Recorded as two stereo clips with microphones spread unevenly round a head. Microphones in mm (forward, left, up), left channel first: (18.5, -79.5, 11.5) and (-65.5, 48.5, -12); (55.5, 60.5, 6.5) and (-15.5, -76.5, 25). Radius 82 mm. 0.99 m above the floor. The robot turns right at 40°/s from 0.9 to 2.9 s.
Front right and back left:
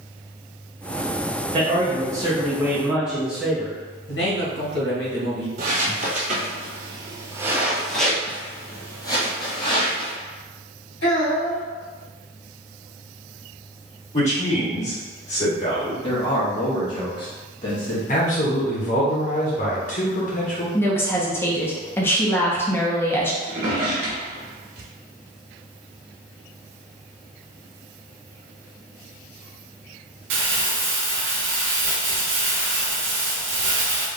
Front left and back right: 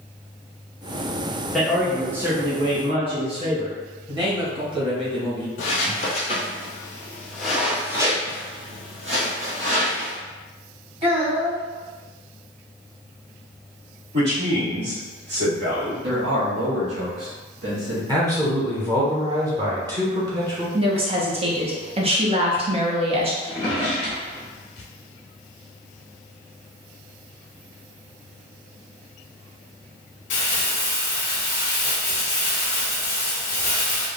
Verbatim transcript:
That argument certainly weighed much in his favor. Tenendo conto delle mie mobilità. Which means, said Ballard, there are lower jokes than said absolutely vulgarized by two perpetual. Noakes hesitated, and she laughed merrily at she.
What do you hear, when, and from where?
1.5 s a man speaking: 140° left, 1.0 m; by 3.8 s 165° right, 1.0 m
4.1 s a man speaking: 55° right, 1.4 m
5.6 s footsteps: 100° left, 1.4 m; by 10.1 s 100° right, 1.8 m
11.0 s a child speaking: 65° right, 1.9 m
14.1 s a man speaking: 105° right, 2.0 m
16.0 s a man speaking: 115° right, 1.8 m
18.1 s a man speaking: 55° right, 1.0 m
20.7 s a woman speaking: 135° right, 0.9 m
23.4 s a drawer: 155° left, 1.4 m
30.3 s crumpling: 115° left, 1.2 m